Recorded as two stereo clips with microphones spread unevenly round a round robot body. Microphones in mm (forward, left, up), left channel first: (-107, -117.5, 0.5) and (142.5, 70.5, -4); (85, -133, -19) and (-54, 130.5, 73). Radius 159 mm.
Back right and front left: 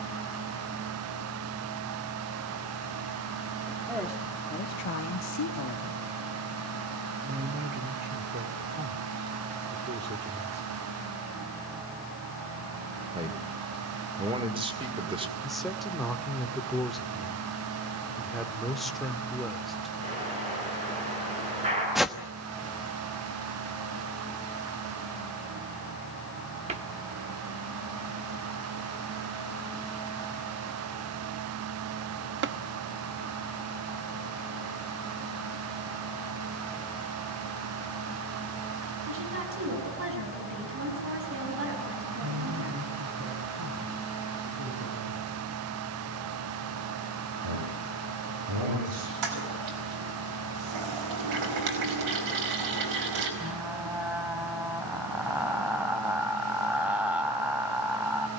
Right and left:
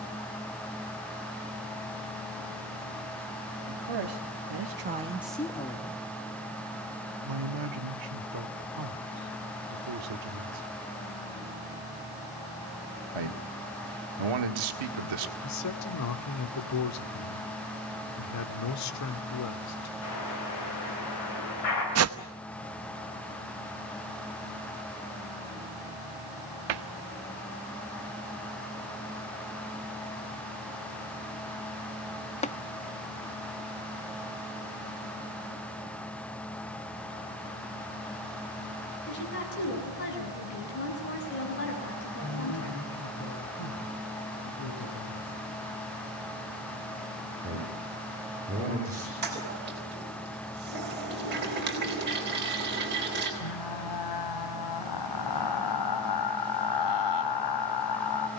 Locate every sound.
3.6 s a woman speaking: 115° left, 2 m; by 6.0 s 115° right, 2 m
7.2 s a man speaking: 95° left, 1.6 m
13.2 s a man speaking: 110° left, 2.0 m
15.4 s a man speaking: 55° right, 1.6 m
20.0 s an explosion: 35° right, 8 m
21.9 s a whoosh: 125° left, 1.0 m
26.7 s a cupboard door: 110° left, 0.6 m
32.4 s tapping: 10° right, 0.6 m
39.1 s a woman speaking: 10° right, 7 m
42.2 s a man speaking: 10° right, 6.5 m
47.4 s a man speaking: 55° left, 9.5 m
49.2 s a toilet flushing: 55° left, 5 m
53.4 s frying: 50° right, 2.5 m